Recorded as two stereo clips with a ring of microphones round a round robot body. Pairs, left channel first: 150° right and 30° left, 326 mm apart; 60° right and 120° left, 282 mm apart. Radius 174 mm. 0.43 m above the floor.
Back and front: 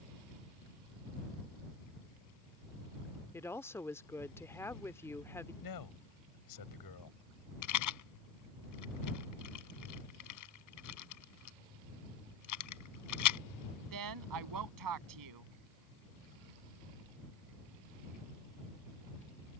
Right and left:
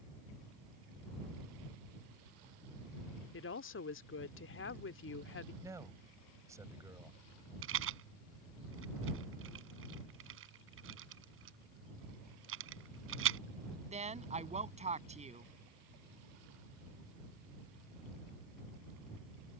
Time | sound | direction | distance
3.3 | a woman speaking | 70° right | ?
5.6 | a man speaking | 160° right | ?
7.6 | a rattle | 175° left | ?
13.9 | a woman speaking | 55° left | ?